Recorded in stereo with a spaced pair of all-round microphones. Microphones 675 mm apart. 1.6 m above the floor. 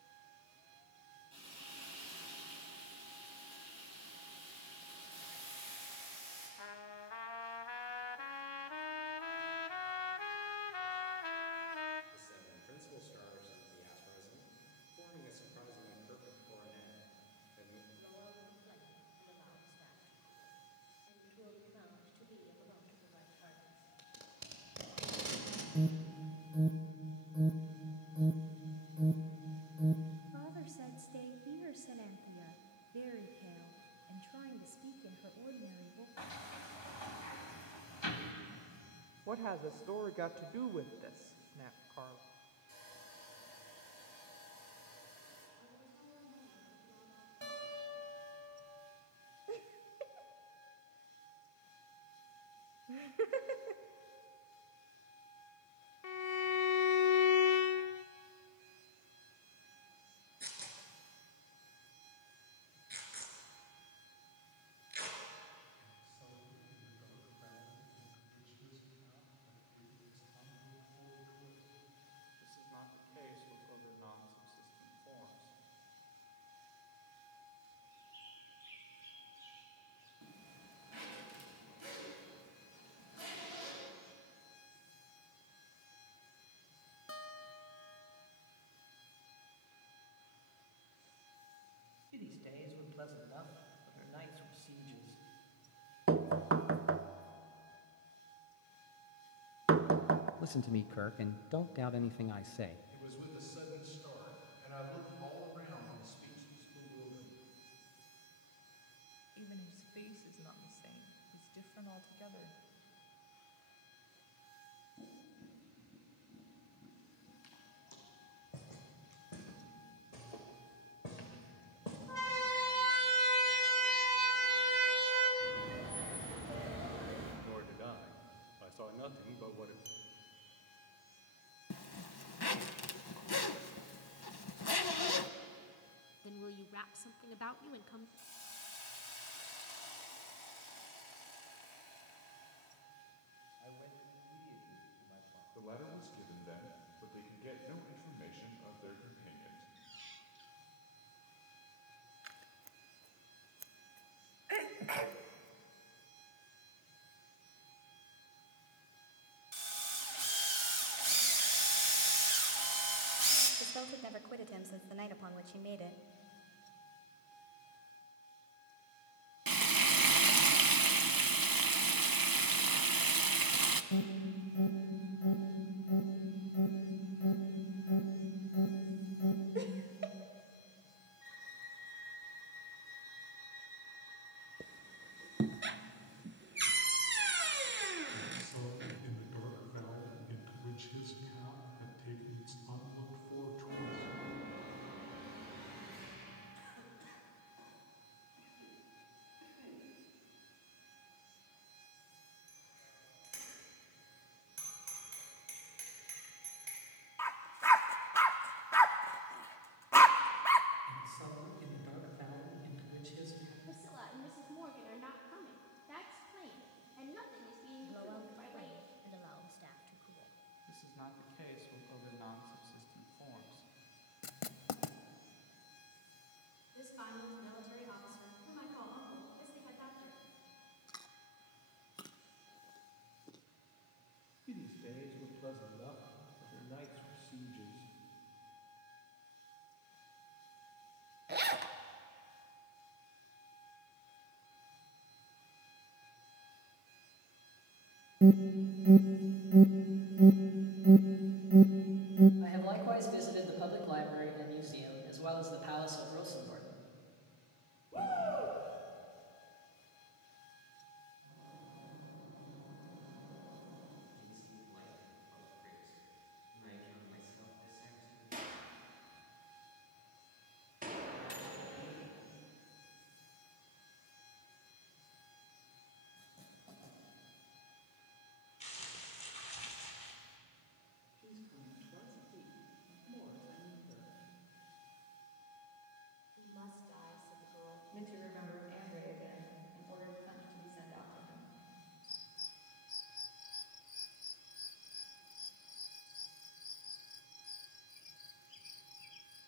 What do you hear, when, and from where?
1.3 s frying: 10° right (ahead or behind), 10 m
6.6 s a trumpet: 40° left (ahead or behind), 0.7 m
12.1 s a man speaking: 15° left (ahead or behind), 4.5 m
17.9 s a woman speaking: 65° left (ahead or behind), 4.5 m
24.0 s tape being pulled: 60° right (ahead or behind), 3 m
25.8 s an alarm: 10° right (ahead or behind), 1.0 m
30.3 s a woman speaking: 40° right (ahead or behind), 1.0 m
36.2 s a sliding door: 40° left (ahead or behind), 2.5 m
39.3 s a woman speaking: 75° right (ahead or behind), 0.8 m
42.7 s sawing: 30° left (ahead or behind), 5.5 m
45.6 s a woman speaking: 85° right, 5.5 m
47.4 s a guitar: 35° right (ahead or behind), 6 m
49.5 s laughter: 55° right (ahead or behind), 0.7 m
56.0 s a violin: 60° left (ahead or behind), 0.6 m
60.4 s tearing paper: 15° right (ahead or behind), 4 m
65.8 s a man speaking: 55° right (ahead or behind), 7.5 m
72.4 s a man speaking: 80° right, 3 m
77.7 s a bird: 5° right (ahead or behind), 3 m
80.2 s a zipper: 40° right (ahead or behind), 4.5 m
87.1 s a guitar: 20° left (ahead or behind), 0.7 m
92.1 s a man speaking: 45° right (ahead or behind), 2.5 m
96.1 s knocking: 20° right (ahead or behind), 0.5 m
100.4 s a man speaking: 55° left (ahead or behind), 0.6 m
102.9 s a man speaking: 50° left (ahead or behind), 5.5 m
109.4 s a woman speaking: 50° left (ahead or behind), 1.5 m
115.0 s tapping: 5° left (ahead or behind), 5 m
117.4 s footsteps: 40° left (ahead or behind), 3.5 m; by 122.0 s 70° left (ahead or behind), 5 m
122.1 s a siren: 5° left (ahead or behind), 7 m; by 125.3 s 20° left (ahead or behind), 5 m
125.4 s laughter: 15° right (ahead or behind), 5.5 m
127.4 s a man speaking: 70° right (ahead or behind), 1.8 m
129.8 s a clink: 50° right (ahead or behind), 1.8 m
131.7 s a zipper: 35° left (ahead or behind), 0.8 m
136.2 s a woman speaking: 25° left (ahead or behind), 0.7 m
138.2 s a hiss: 45° left (ahead or behind), 1.6 m
143.6 s a man speaking: 45° right (ahead or behind), 2.0 m
145.6 s a man speaking: 75° left (ahead or behind), 1.6 m
149.8 s a squeak: 20° right (ahead or behind), 0.7 m
152.2 s scissors: 20° right (ahead or behind), 0.6 m
154.5 s a sneeze: 40° right (ahead or behind), 1.0 m
159.5 s a drill: 45° right (ahead or behind), 2.5 m
163.6 s a woman speaking: 55° right (ahead or behind), 1.1 m
169.5 s frying: 30° right (ahead or behind), 0.9 m
173.9 s an alarm: 50° left (ahead or behind), 1.8 m
179.6 s laughter: 15° right (ahead or behind), 1.4 m
181.2 s a violin: 85° left, 3 m
184.6 s a squeak: 20° right (ahead or behind), 0.6 m
188.1 s a man speaking: 35° left (ahead or behind), 5 m
193.6 s a chime: 15° right (ahead or behind), 8 m
196.6 s a cough: 35° right (ahead or behind), 5.5 m
202.5 s a bicycle bell: 85° right, 7.5 m
207.2 s a dog barking: 5° left (ahead or behind), 1.3 m
210.9 s a man speaking: 50° right (ahead or behind), 5.5 m
213.7 s a woman speaking: centre (ahead or behind), 3 m
217.8 s a woman speaking: 50° right (ahead or behind), 1.8 m
220.7 s a man speaking: 40° left (ahead or behind), 2.0 m
224.2 s writing: 50° left (ahead or behind), 0.6 m
226.7 s a woman speaking: 25° left (ahead or behind), 6.5 m
230.9 s chewing: 5° left (ahead or behind), 0.7 m
234.5 s a man speaking: 10° left (ahead or behind), 3.5 m
241.3 s a zipper: 15° right (ahead or behind), 0.9 m
248.2 s an alarm: 15° right (ahead or behind), 0.6 m
252.4 s a man speaking: 35° right (ahead or behind), 4 m
257.9 s a shout: 10° left (ahead or behind), 4.5 m
261.2 s breathing: 80° right, 8 m
264.1 s a man speaking: 30° right (ahead or behind), 9.5 m
268.3 s a gunshot: 10° right (ahead or behind), 2.5 m
271.0 s a microwave: 20° left (ahead or behind), 7 m
276.2 s writing: 10° right (ahead or behind), 9 m
278.6 s crumpling: 10° left (ahead or behind), 4.5 m
281.2 s a woman speaking: 15° right (ahead or behind), 5.5 m
286.4 s a woman speaking: 65° left (ahead or behind), 6 m
287.9 s a woman speaking: 10° right (ahead or behind), 8.5 m
292.0 s a bird: 45° left (ahead or behind), 0.7 m